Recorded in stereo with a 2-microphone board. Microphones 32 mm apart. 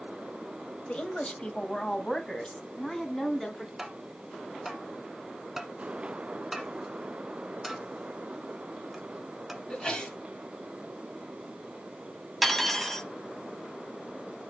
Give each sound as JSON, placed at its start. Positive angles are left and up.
{"t": 0.9, "sound": "a woman speaking", "side_deg": 30, "distance_m": 1.5}
{"t": 3.8, "sound": "tapping", "side_deg": -5, "distance_m": 1.1}
{"t": 9.7, "sound": "a sneeze", "side_deg": 25, "distance_m": 4.0}
{"t": 12.4, "sound": "cutlery clinking", "side_deg": 5, "distance_m": 1.1}